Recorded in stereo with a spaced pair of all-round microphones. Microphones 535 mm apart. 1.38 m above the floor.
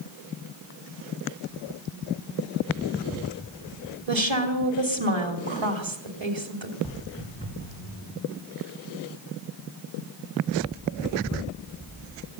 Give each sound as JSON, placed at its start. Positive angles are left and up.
{"t": 4.1, "sound": "a woman speaking", "side_deg": -60, "distance_m": 3.0}
{"t": 6.8, "sound": "footsteps", "side_deg": 10, "distance_m": 5.5}